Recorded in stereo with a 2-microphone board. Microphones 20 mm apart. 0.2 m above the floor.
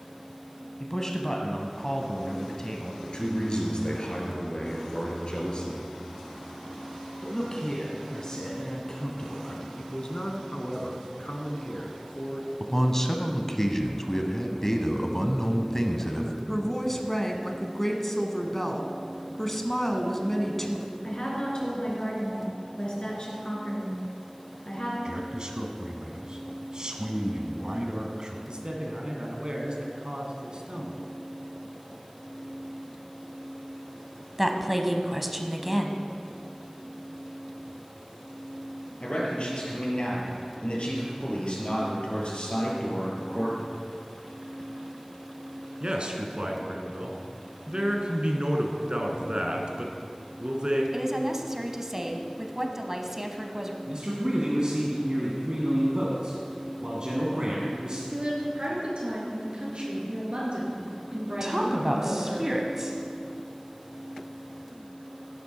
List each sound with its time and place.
0.8 s a man speaking: 25° left (ahead or behind), 1.0 m
3.0 s a man speaking: 50° left (ahead or behind), 3 m
7.2 s a man speaking: 35° left (ahead or behind), 1.4 m
9.8 s a man speaking: 45° left (ahead or behind), 1.5 m
12.6 s a man speaking: 20° left (ahead or behind), 1.0 m
16.5 s a woman speaking: 20° left (ahead or behind), 1.4 m
21.0 s a woman speaking: 45° left (ahead or behind), 3.5 m
25.1 s a man speaking: 40° right (ahead or behind), 1.3 m
28.5 s a man speaking: 45° right (ahead or behind), 1.6 m
34.4 s a woman speaking: 5° right (ahead or behind), 1.0 m
39.0 s a man speaking: 60° left (ahead or behind), 4 m
45.8 s a man speaking: 55° right (ahead or behind), 1.8 m
50.9 s a woman speaking: 25° right (ahead or behind), 1.1 m
53.9 s a man speaking: 45° right (ahead or behind), 1.9 m
58.1 s a woman speaking: 55° right (ahead or behind), 4 m
61.4 s a woman speaking: 20° right (ahead or behind), 1.0 m